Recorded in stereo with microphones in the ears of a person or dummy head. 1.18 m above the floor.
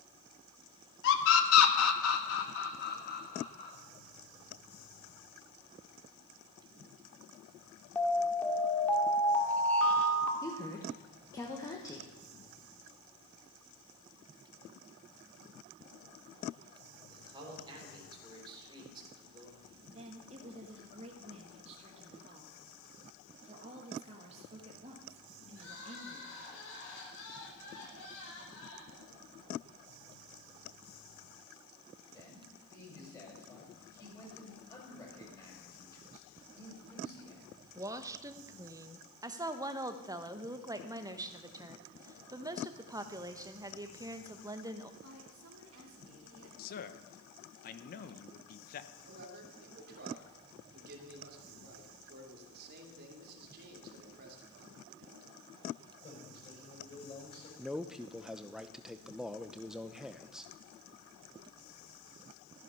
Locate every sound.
1.0 s a scream: 65° left (ahead or behind), 1.7 m; by 3.7 s 35° left (ahead or behind), 1.9 m
8.0 s an alarm: 5° left (ahead or behind), 1.8 m
10.4 s a woman speaking: 20° left (ahead or behind), 1.3 m
17.1 s a man speaking: 25° right (ahead or behind), 3.5 m
19.9 s a woman speaking: 35° right (ahead or behind), 1.3 m
25.5 s crying: 65° left (ahead or behind), 7.5 m
32.1 s a man speaking: 15° left (ahead or behind), 5.5 m
37.8 s a woman speaking: 20° right (ahead or behind), 0.7 m
39.2 s a woman speaking: 15° right (ahead or behind), 0.8 m
45.0 s a woman speaking: 80° right, 2.5 m
46.6 s a man speaking: 45° left (ahead or behind), 0.9 m
49.0 s a man speaking: 55° right (ahead or behind), 2.5 m
56.0 s a man speaking: 30° left (ahead or behind), 5 m
57.6 s a man speaking: centre (ahead or behind), 0.6 m